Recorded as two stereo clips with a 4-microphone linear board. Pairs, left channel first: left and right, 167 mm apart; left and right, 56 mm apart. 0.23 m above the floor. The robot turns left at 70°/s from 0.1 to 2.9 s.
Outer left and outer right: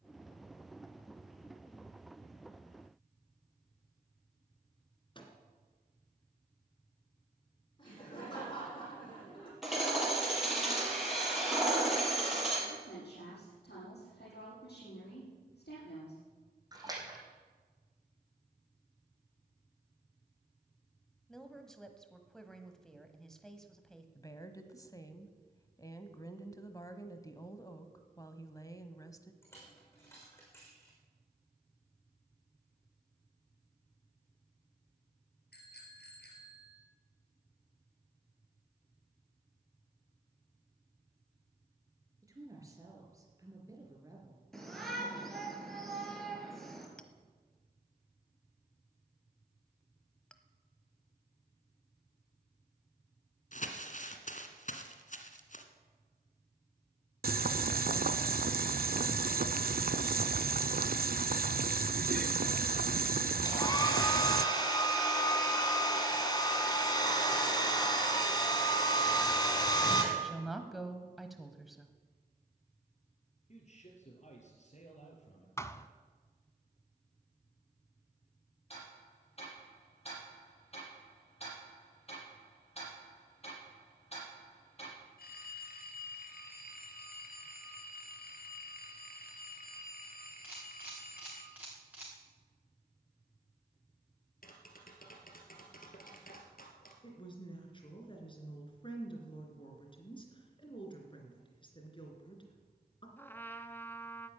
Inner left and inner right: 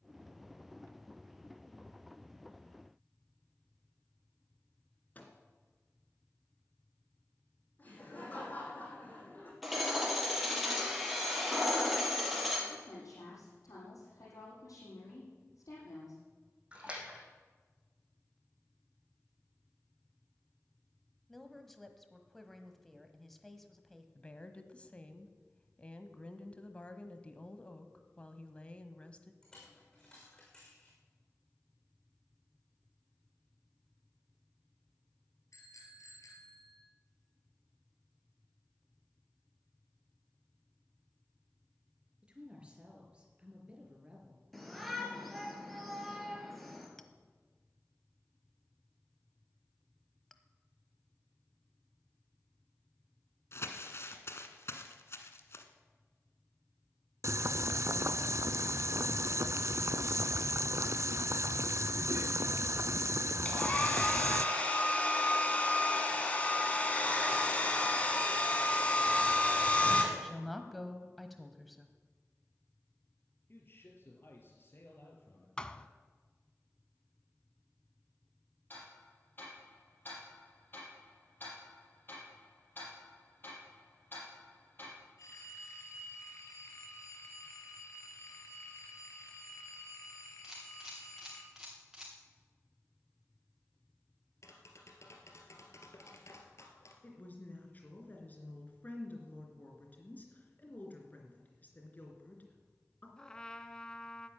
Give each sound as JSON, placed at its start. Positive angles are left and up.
{"t": 5.2, "sound": "a microwave", "side_deg": 30, "distance_m": 2.0}
{"t": 7.8, "sound": "laughter", "side_deg": 35, "distance_m": 9.0}
{"t": 9.6, "sound": "hammering", "side_deg": 0, "distance_m": 4.5}
{"t": 12.7, "sound": "a woman speaking", "side_deg": 85, "distance_m": 8.5}
{"t": 16.7, "sound": "a splash", "side_deg": -20, "distance_m": 3.5}
{"t": 21.3, "sound": "a woman speaking", "side_deg": 5, "distance_m": 1.3}
{"t": 24.1, "sound": "a woman speaking", "side_deg": 20, "distance_m": 1.1}
{"t": 29.4, "sound": "a dropped coin", "side_deg": 15, "distance_m": 6.5}
{"t": 35.5, "sound": "a bicycle bell", "side_deg": 75, "distance_m": 3.0}
{"t": 42.2, "sound": "a woman speaking", "side_deg": -20, "distance_m": 3.5}
{"t": 44.5, "sound": "a shout", "side_deg": 0, "distance_m": 4.0}
{"t": 47.0, "sound": "a clink", "side_deg": 5, "distance_m": 1.0}
{"t": 53.5, "sound": "crumpling", "side_deg": 50, "distance_m": 1.5}
{"t": 57.2, "sound": "boiling", "side_deg": -65, "distance_m": 0.6}
{"t": 63.5, "sound": "a hair dryer", "side_deg": 25, "distance_m": 2.5}
{"t": 70.1, "sound": "a woman speaking", "side_deg": 0, "distance_m": 1.1}
{"t": 73.5, "sound": "a man speaking", "side_deg": 45, "distance_m": 4.0}
{"t": 75.6, "sound": "a thud", "side_deg": 15, "distance_m": 0.7}
{"t": 78.7, "sound": "ticking", "side_deg": 40, "distance_m": 7.5}
{"t": 85.2, "sound": "a phone ringing", "side_deg": 65, "distance_m": 2.0}
{"t": 90.4, "sound": "a camera shutter", "side_deg": -10, "distance_m": 5.0}
{"t": 94.4, "sound": "tapping", "side_deg": 60, "distance_m": 2.5}
{"t": 97.0, "sound": "a woman speaking", "side_deg": 30, "distance_m": 3.0}
{"t": 103.2, "sound": "a trumpet", "side_deg": 15, "distance_m": 0.8}